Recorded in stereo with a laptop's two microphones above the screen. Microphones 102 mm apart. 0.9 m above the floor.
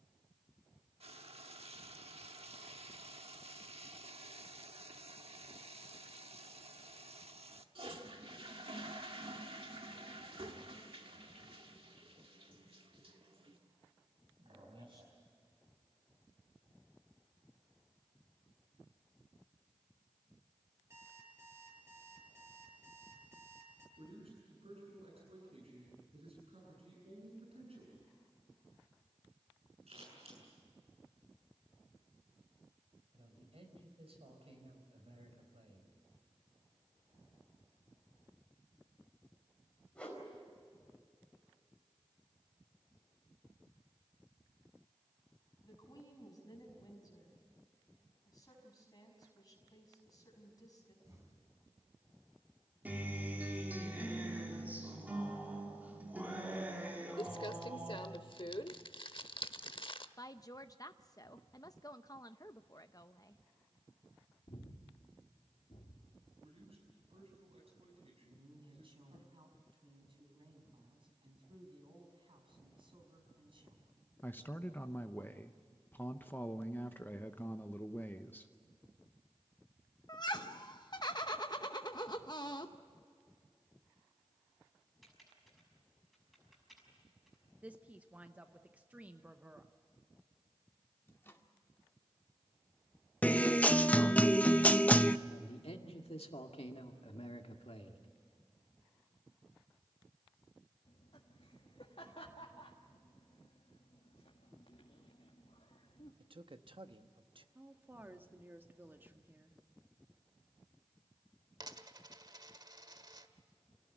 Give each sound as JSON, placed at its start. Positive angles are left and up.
{"t": 1.0, "sound": "frying", "side_deg": -75, "distance_m": 1.0}
{"t": 7.8, "sound": "a toilet flushing", "side_deg": -65, "distance_m": 1.8}
{"t": 14.4, "sound": "a man speaking", "side_deg": -55, "distance_m": 5.0}
{"t": 20.9, "sound": "an alarm clock", "side_deg": -25, "distance_m": 9.5}
{"t": 24.0, "sound": "a man speaking", "side_deg": -75, "distance_m": 8.0}
{"t": 29.9, "sound": "scissors", "side_deg": -85, "distance_m": 8.0}
{"t": 33.1, "sound": "a man speaking", "side_deg": -75, "distance_m": 5.5}
{"t": 40.0, "sound": "a whoosh", "side_deg": 10, "distance_m": 4.5}
{"t": 45.6, "sound": "a woman speaking", "side_deg": 40, "distance_m": 5.5}
{"t": 51.0, "sound": "an explosion", "side_deg": -30, "distance_m": 3.5}
{"t": 52.9, "sound": "a guitar", "side_deg": -15, "distance_m": 3.0}
{"t": 57.2, "sound": "crumpling", "side_deg": 55, "distance_m": 0.8}
{"t": 60.2, "sound": "a woman speaking", "side_deg": 35, "distance_m": 0.5}
{"t": 64.5, "sound": "breathing", "side_deg": 65, "distance_m": 2.5}
{"t": 66.4, "sound": "a man speaking", "side_deg": -70, "distance_m": 7.0}
{"t": 68.2, "sound": "a man speaking", "side_deg": -55, "distance_m": 6.0}
{"t": 74.2, "sound": "a man speaking", "side_deg": 20, "distance_m": 0.8}
{"t": 80.1, "sound": "laughter", "side_deg": 45, "distance_m": 0.8}
{"t": 85.0, "sound": "typing on a keyboard", "side_deg": 0, "distance_m": 6.0}
{"t": 87.6, "sound": "a woman speaking", "side_deg": -15, "distance_m": 0.9}
{"t": 91.1, "sound": "a microwave", "side_deg": 20, "distance_m": 2.0}
{"t": 93.2, "sound": "a guitar", "side_deg": 15, "distance_m": 0.7}
{"t": 95.3, "sound": "a man speaking", "side_deg": 75, "distance_m": 2.0}
{"t": 100.8, "sound": "laughter", "side_deg": 65, "distance_m": 1.8}
{"t": 106.2, "sound": "a man speaking", "side_deg": -55, "distance_m": 0.9}
{"t": 107.5, "sound": "a woman speaking", "side_deg": -20, "distance_m": 1.9}
{"t": 111.6, "sound": "a dropped coin", "side_deg": -45, "distance_m": 1.7}